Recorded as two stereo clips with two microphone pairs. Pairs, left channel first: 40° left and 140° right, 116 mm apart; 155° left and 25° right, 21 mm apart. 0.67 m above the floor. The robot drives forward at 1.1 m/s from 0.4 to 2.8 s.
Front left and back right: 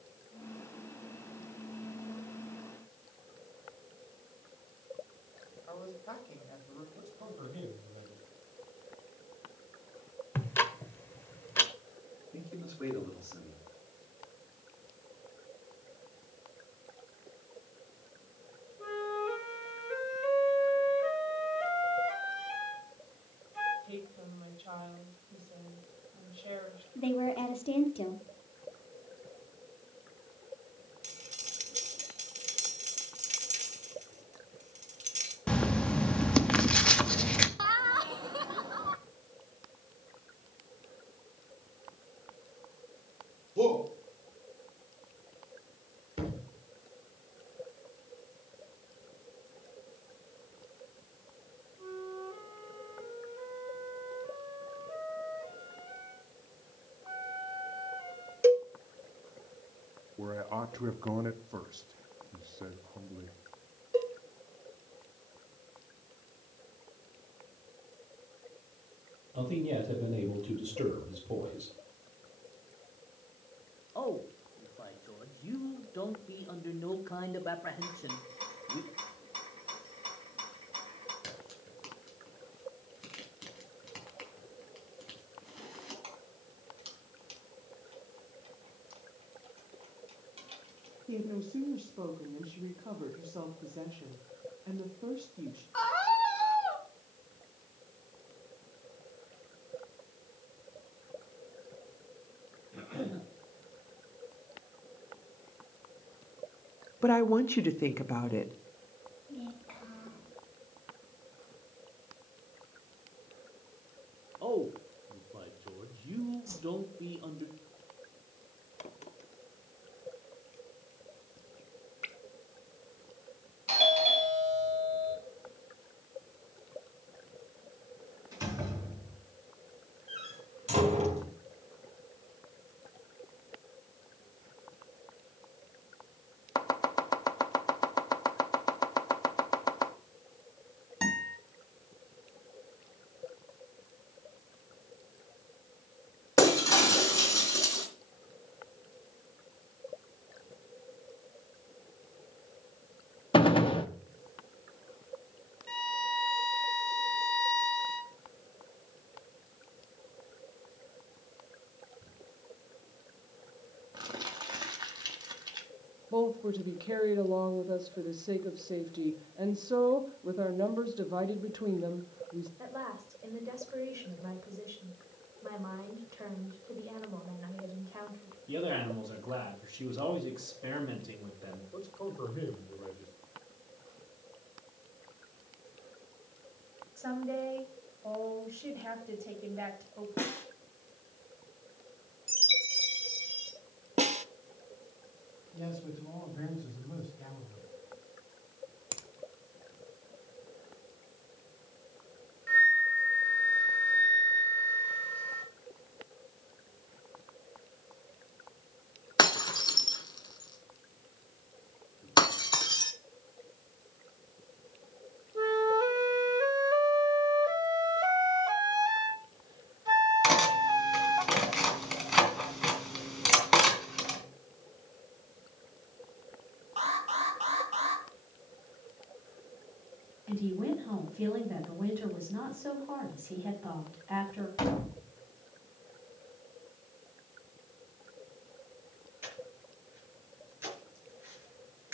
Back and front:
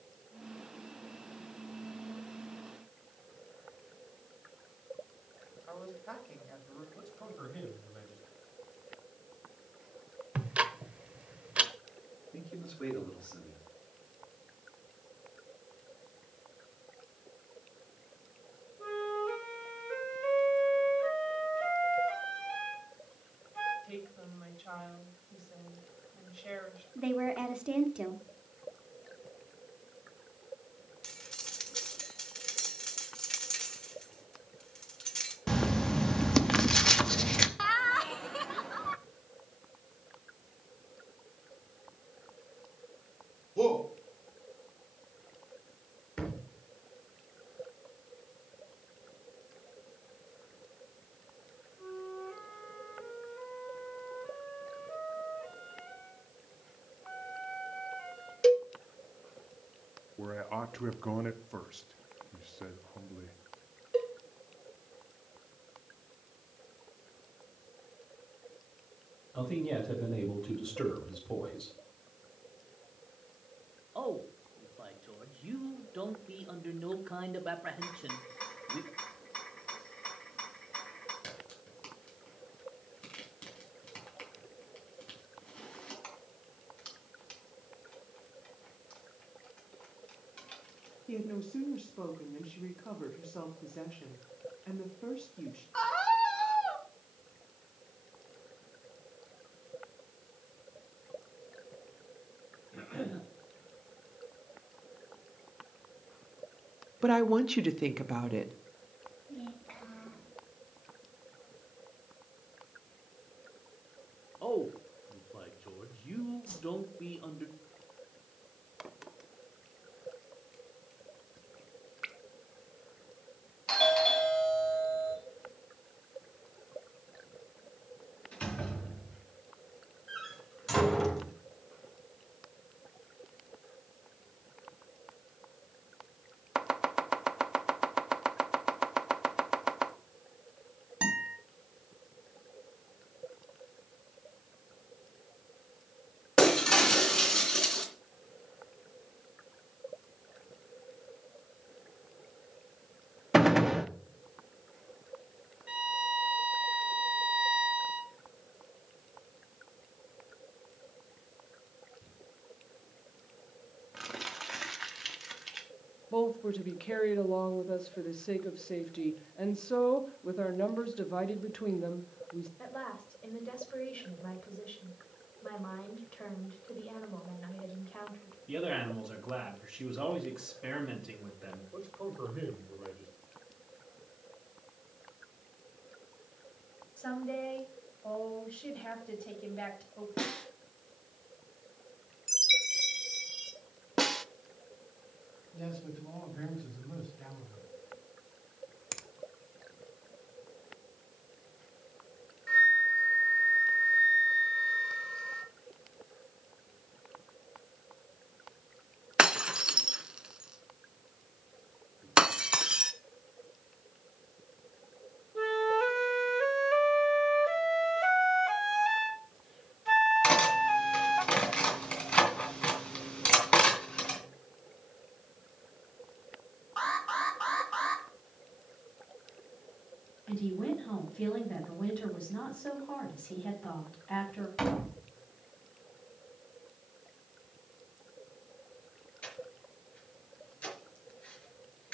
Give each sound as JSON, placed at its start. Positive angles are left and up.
{"t": 5.6, "sound": "a man speaking", "azimuth_deg": 95, "distance_m": 3.0}
{"t": 7.0, "sound": "a man speaking", "azimuth_deg": -155, "distance_m": 4.0}
{"t": 10.3, "sound": "ticking", "azimuth_deg": -35, "distance_m": 0.9}
{"t": 12.3, "sound": "a man speaking", "azimuth_deg": 145, "distance_m": 6.5}
{"t": 18.8, "sound": "a flute", "azimuth_deg": 135, "distance_m": 3.0}
{"t": 23.8, "sound": "a woman speaking", "azimuth_deg": -105, "distance_m": 3.5}
{"t": 26.9, "sound": "a woman speaking", "azimuth_deg": 10, "distance_m": 1.4}
{"t": 31.0, "sound": "cutlery clinking", "azimuth_deg": -150, "distance_m": 1.2}
{"t": 35.5, "sound": "writing", "azimuth_deg": 115, "distance_m": 0.8}
{"t": 37.6, "sound": "laughter", "azimuth_deg": -145, "distance_m": 0.6}
{"t": 43.6, "sound": "a shout", "azimuth_deg": -115, "distance_m": 2.5}
{"t": 46.2, "sound": "a thud", "azimuth_deg": 180, "distance_m": 4.0}
{"t": 51.8, "sound": "a flute", "azimuth_deg": 170, "distance_m": 3.5}
{"t": 58.4, "sound": "a cowbell", "azimuth_deg": 175, "distance_m": 0.6}
{"t": 60.2, "sound": "a man speaking", "azimuth_deg": -105, "distance_m": 1.0}
{"t": 63.9, "sound": "a cowbell", "azimuth_deg": -80, "distance_m": 1.8}
{"t": 69.3, "sound": "a man speaking", "azimuth_deg": -150, "distance_m": 3.0}
{"t": 74.0, "sound": "a man speaking", "azimuth_deg": -20, "distance_m": 1.4}
{"t": 77.8, "sound": "a rattle", "azimuth_deg": 180, "distance_m": 4.0}
{"t": 81.2, "sound": "a crack", "azimuth_deg": 130, "distance_m": 5.0}
{"t": 86.0, "sound": "keys jangling", "azimuth_deg": -175, "distance_m": 3.5}
{"t": 91.1, "sound": "a woman speaking", "azimuth_deg": -175, "distance_m": 1.4}
{"t": 95.7, "sound": "a scream", "azimuth_deg": 120, "distance_m": 5.0}
{"t": 102.7, "sound": "a cough", "azimuth_deg": 130, "distance_m": 6.5}
{"t": 107.0, "sound": "a woman speaking", "azimuth_deg": 5, "distance_m": 0.8}
{"t": 109.3, "sound": "a child speaking", "azimuth_deg": 120, "distance_m": 5.0}
{"t": 114.4, "sound": "a man speaking", "azimuth_deg": 180, "distance_m": 1.3}
{"t": 116.5, "sound": "a whoosh", "azimuth_deg": 155, "distance_m": 1.8}
{"t": 118.8, "sound": "a crack", "azimuth_deg": 50, "distance_m": 0.7}
{"t": 123.7, "sound": "a doorbell", "azimuth_deg": -150, "distance_m": 3.0}
{"t": 128.3, "sound": "a door slam", "azimuth_deg": 155, "distance_m": 5.0}
{"t": 130.1, "sound": "a door slam", "azimuth_deg": -130, "distance_m": 3.0}
{"t": 136.6, "sound": "chopping", "azimuth_deg": 5, "distance_m": 0.7}
{"t": 141.0, "sound": "a guitar", "azimuth_deg": -45, "distance_m": 2.5}
{"t": 146.4, "sound": "breaking glass", "azimuth_deg": 100, "distance_m": 3.0}
{"t": 153.3, "sound": "a gunshot", "azimuth_deg": 45, "distance_m": 0.9}
{"t": 155.7, "sound": "a violin", "azimuth_deg": -45, "distance_m": 1.2}
{"t": 162.0, "sound": "crumpling", "azimuth_deg": -110, "distance_m": 1.5}
{"t": 166.1, "sound": "a woman speaking", "azimuth_deg": 180, "distance_m": 1.1}
{"t": 172.6, "sound": "a woman speaking", "azimuth_deg": 155, "distance_m": 3.0}
{"t": 178.5, "sound": "a man speaking", "azimuth_deg": -95, "distance_m": 2.5}
{"t": 181.7, "sound": "a man speaking", "azimuth_deg": -25, "distance_m": 2.0}
{"t": 187.0, "sound": "a woman speaking", "azimuth_deg": 150, "distance_m": 3.5}
{"t": 190.2, "sound": "a snare drum", "azimuth_deg": 110, "distance_m": 2.5}
{"t": 192.3, "sound": "a chime", "azimuth_deg": -105, "distance_m": 3.0}
{"t": 194.0, "sound": "a snare drum", "azimuth_deg": -130, "distance_m": 0.6}
{"t": 195.5, "sound": "a man speaking", "azimuth_deg": 95, "distance_m": 5.0}
{"t": 198.9, "sound": "a finger snap", "azimuth_deg": -150, "distance_m": 0.6}
{"t": 202.5, "sound": "a flute", "azimuth_deg": 115, "distance_m": 3.5}
{"t": 209.2, "sound": "breaking glass", "azimuth_deg": 5, "distance_m": 0.7}
{"t": 215.3, "sound": "a flute", "azimuth_deg": -120, "distance_m": 0.9}
{"t": 220.2, "sound": "cutlery clinking", "azimuth_deg": 130, "distance_m": 3.5}
{"t": 226.8, "sound": "an alarm", "azimuth_deg": -160, "distance_m": 3.5}
{"t": 230.3, "sound": "a woman speaking", "azimuth_deg": 145, "distance_m": 5.5}
{"t": 234.6, "sound": "a door slam", "azimuth_deg": 95, "distance_m": 2.5}
{"t": 239.2, "sound": "breathing", "azimuth_deg": 145, "distance_m": 4.5}